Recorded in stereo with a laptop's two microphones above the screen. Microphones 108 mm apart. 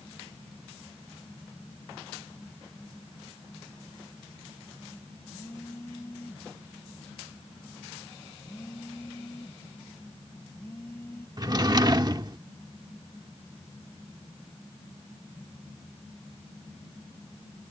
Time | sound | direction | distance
5.3 | a phone buzzing | 20° left (ahead or behind) | ?
11.4 | a drawer | 40° right (ahead or behind) | ?